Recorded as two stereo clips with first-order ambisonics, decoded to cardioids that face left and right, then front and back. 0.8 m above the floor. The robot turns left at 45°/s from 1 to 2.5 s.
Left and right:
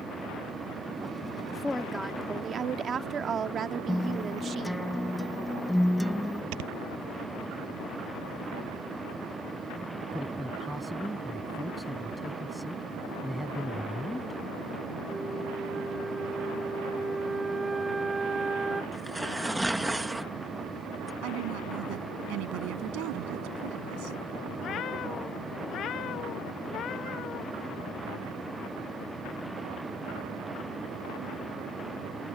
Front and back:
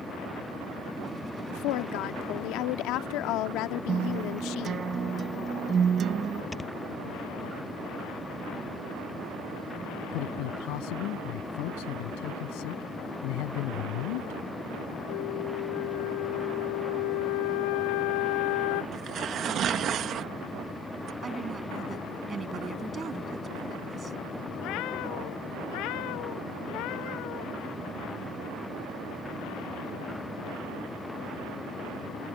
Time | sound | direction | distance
1.5 | a woman speaking | 15° left | ?
3.9 | a guitar | straight behind | ?
6.5 | snoring | 80° right | ?
10.1 | a man speaking | straight ahead | ?
15.1 | a flute | 15° right | ?
18.9 | tearing paper | 165° right | ?
21.2 | a woman speaking | 110° right | ?
24.6 | a cat meowing | 35° left | ?